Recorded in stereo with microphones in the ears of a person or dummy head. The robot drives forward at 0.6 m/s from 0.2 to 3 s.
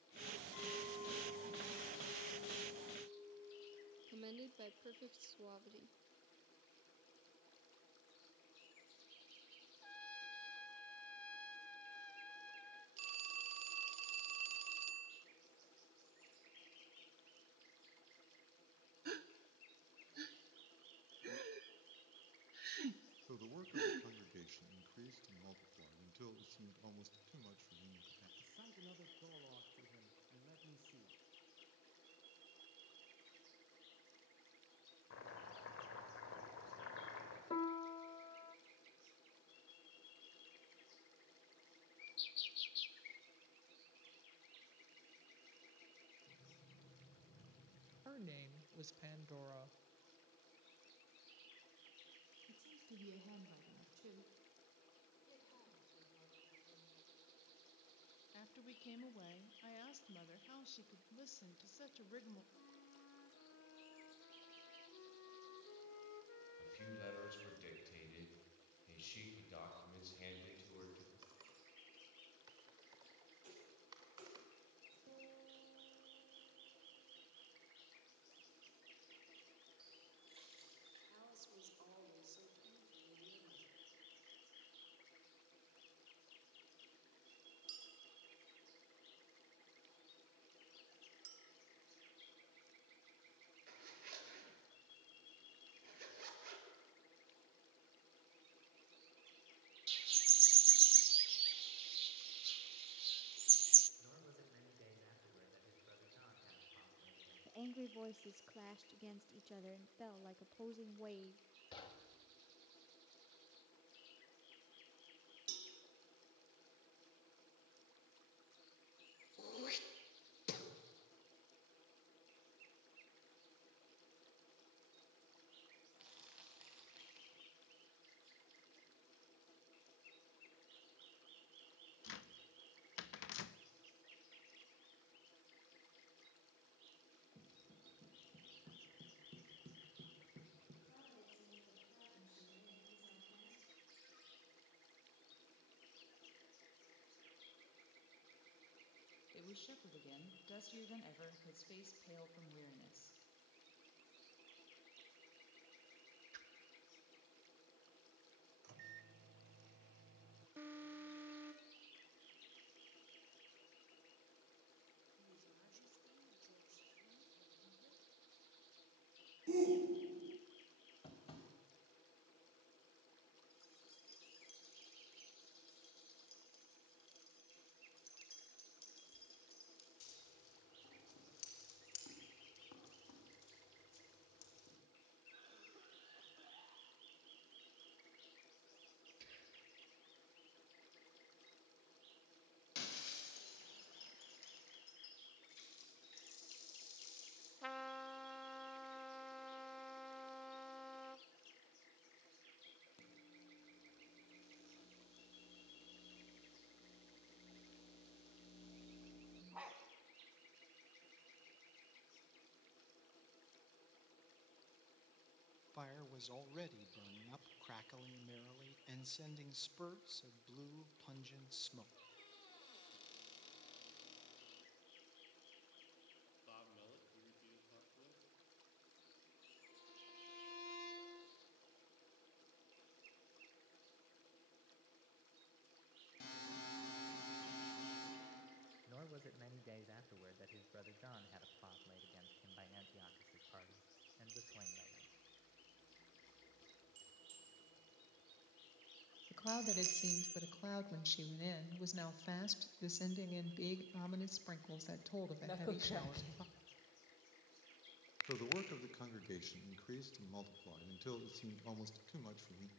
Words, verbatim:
Commanded by perfect suavity. So the work of the congregation increased and multiplied until it seemed almost too much for human capacity. Assign another door to him and let me see. Her name was Pandora. It seems to be a handwriting of two. It has regard to three. After we came away, I asked Mother how she could listen to such a rigmarole. A few letters were dictated, a sheet of documents handed to her. Alice was always so painfully literate. Nor was it many days afterward that his brother John found Papa again. The angry voices clashed against each other and fell like opposing waves. It was Shepherd again, dustier than ever, his face pale from weariness. His Majesty, George the Second of England. Fire was already burning up, crackling merrily, and sending spurts of blue, pungent smoke. Bob Millet, he repeated thoughtfully. Nor was it many days afterward that his brother John had a plot laid against him by Antiochus's party, and was slain by them. The cloud that had seemed but a cloud when she went in was now fast descending in big, ominous sprinkles that told of a heavy shower. So the work of the congregation increased and multiplied until it seemed almost too much for human.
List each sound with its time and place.
0.5 s a clink: 70° left (ahead or behind), 9 m; by 4.0 s 80° left, 8.5 m
4.1 s a woman speaking: 30° right (ahead or behind), 0.6 m
9.8 s a trumpet: 10° left (ahead or behind), 1.0 m
13.0 s a phone ringing: 35° right (ahead or behind), 0.7 m
19.1 s a gasp: 45° right (ahead or behind), 0.7 m
23.3 s a man speaking: 60° right (ahead or behind), 1.1 m
28.4 s a man speaking: 45° right (ahead or behind), 1.0 m
35.1 s chopping: 70° left (ahead or behind), 4 m
37.5 s a piano: 25° left (ahead or behind), 0.6 m
42.0 s a bird: 65° left (ahead or behind), 1.0 m
46.3 s a sliding door: 45° left (ahead or behind), 9.5 m
48.0 s a woman speaking: 20° right (ahead or behind), 0.8 m
52.5 s a woman speaking: 80° right, 1.7 m
55.3 s a woman speaking: 20° left (ahead or behind), 5 m
58.3 s a woman speaking: 35° left (ahead or behind), 1.2 m
62.5 s a flute: 70° left (ahead or behind), 1.7 m
66.6 s a man speaking: 50° left (ahead or behind), 6 m
71.2 s typing on a keyboard: 25° right (ahead or behind), 2.5 m
73.4 s a whoosh: 35° right (ahead or behind), 6 m
75.1 s a piano: 55° right (ahead or behind), 3.5 m
79.8 s a running tap: 25° right (ahead or behind), 3.5 m
81.1 s a woman speaking: 55° right (ahead or behind), 4 m
87.7 s a clink: 30° right (ahead or behind), 3.5 m
91.2 s a clink: 45° right (ahead or behind), 1.0 m
93.7 s a zipper: 50° right (ahead or behind), 4 m
99.9 s a bird: 30° right (ahead or behind), 0.6 m
104.0 s a man speaking: 60° right (ahead or behind), 5 m
107.5 s a woman speaking: centre (ahead or behind), 0.5 m
111.7 s knocking: 30° left (ahead or behind), 2 m
115.5 s a cowbell: 80° right, 3 m
119.4 s throat clearing: 50° left (ahead or behind), 2 m
125.9 s crushing: 5° right (ahead or behind), 4.5 m
132.0 s a cupboard door: 70° left (ahead or behind), 0.7 m
137.3 s footsteps: 10° right (ahead or behind), 3 m; by 140.9 s 40° right (ahead or behind), 4 m
140.8 s a woman speaking: 40° left (ahead or behind), 5.5 m
143.9 s a ringtone: 65° left (ahead or behind), 10 m
149.3 s a woman speaking: 30° left (ahead or behind), 2.5 m
156.3 s a whoosh: 45° right (ahead or behind), 1.8 m
158.6 s a microwave: 55° right (ahead or behind), 0.5 m
160.6 s an alarm: 10° right (ahead or behind), 1.4 m
165.2 s a woman speaking: 85° right, 3 m
169.5 s a shout: 50° right (ahead or behind), 1.3 m
171.0 s tapping: 30° left (ahead or behind), 3.5 m
173.5 s keys jangling: 30° left (ahead or behind), 2 m
180.0 s scissors: 80° left, 5 m
185.2 s a cough: 25° right (ahead or behind), 3 m
189.2 s whispering: 55° right (ahead or behind), 2.5 m
192.8 s breaking glass: 60° left (ahead or behind), 4.5 m
195.0 s a running tap: 70° left (ahead or behind), 6 m
197.6 s a trumpet: 5° left (ahead or behind), 0.6 m
203.0 s a microwave: 35° left (ahead or behind), 2.5 m
209.5 s a dog barking: 5° right (ahead or behind), 3 m
215.7 s a man speaking: centre (ahead or behind), 0.9 m
221.9 s a squeak: 30° left (ahead or behind), 1.8 m
226.5 s a man speaking: 45° left (ahead or behind), 2.5 m
229.7 s a violin: 90° left, 10 m
236.2 s an alarm: 55° left (ahead or behind), 9 m
238.9 s a man speaking: 10° right (ahead or behind), 1.0 m
244.3 s a bicycle bell: 80° right, 4.5 m
249.3 s a woman speaking: 15° left (ahead or behind), 1.5 m
255.4 s a crack: 25° left (ahead or behind), 1.7 m
258.3 s a man speaking: 20° left (ahead or behind), 1.7 m